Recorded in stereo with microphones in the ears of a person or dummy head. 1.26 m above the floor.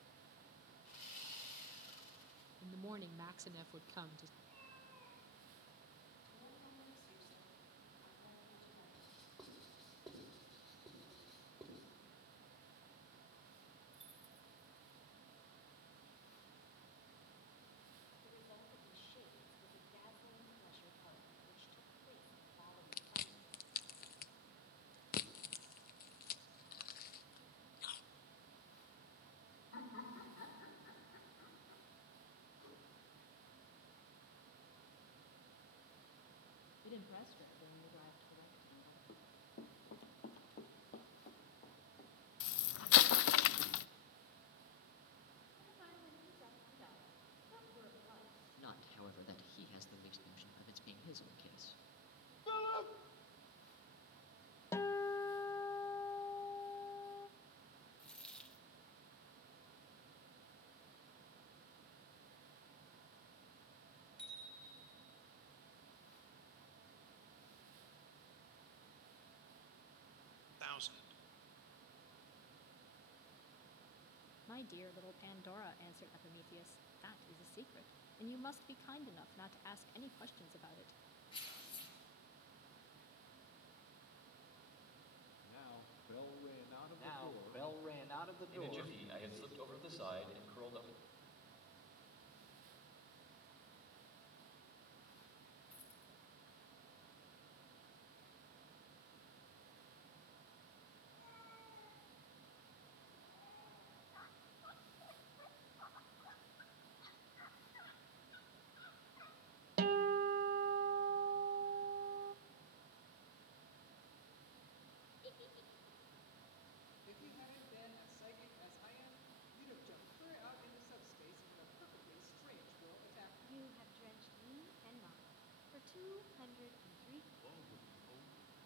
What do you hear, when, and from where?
0.8 s sawing: 45° left (ahead or behind), 6 m
2.6 s a woman speaking: 20° right (ahead or behind), 0.7 m
4.4 s a cat meowing: 5° left (ahead or behind), 9.5 m
6.2 s a woman speaking: 50° left (ahead or behind), 9.5 m
8.9 s writing: 5° left (ahead or behind), 6.5 m
13.9 s keys jangling: centre (ahead or behind), 4.5 m
18.2 s a woman speaking: 40° left (ahead or behind), 4.5 m
22.9 s chewing: 45° left (ahead or behind), 0.8 m
29.7 s laughter: 65° left (ahead or behind), 4.5 m
32.6 s a whoosh: 75° left (ahead or behind), 4 m
36.8 s a woman speaking: 75° left (ahead or behind), 1.5 m
39.1 s running footsteps: 55° left (ahead or behind), 2 m; by 42.1 s 35° left (ahead or behind), 4 m
42.4 s an explosion: 75° left (ahead or behind), 0.6 m
45.6 s a woman speaking: centre (ahead or behind), 4 m
48.6 s a man speaking: 75° left (ahead or behind), 2 m
52.5 s a shout: 25° left (ahead or behind), 1.9 m
54.7 s a guitar: 10° left (ahead or behind), 0.5 m
58.0 s a dropped coin: 5° left (ahead or behind), 1.0 m
64.2 s a bicycle bell: 5° right (ahead or behind), 8 m
70.6 s a man speaking: 70° right (ahead or behind), 0.8 m
74.5 s a woman speaking: 15° left (ahead or behind), 0.6 m
81.3 s tearing paper: 25° left (ahead or behind), 5 m
85.4 s a man speaking: 75° left (ahead or behind), 1.3 m
86.9 s a man speaking: 10° left (ahead or behind), 2.5 m
88.5 s a man speaking: centre (ahead or behind), 4.5 m
95.7 s a dropped coin: 30° left (ahead or behind), 6 m
101.0 s a cat meowing: 60° left (ahead or behind), 10 m
104.1 s a squeak: 20° left (ahead or behind), 1.8 m
109.8 s a guitar: 50° right (ahead or behind), 0.8 m
115.2 s a giggle: 30° left (ahead or behind), 2 m
117.1 s a woman speaking: 50° left (ahead or behind), 3.5 m
123.4 s a woman speaking: 5° right (ahead or behind), 1.0 m
127.3 s a man speaking: 25° left (ahead or behind), 4.5 m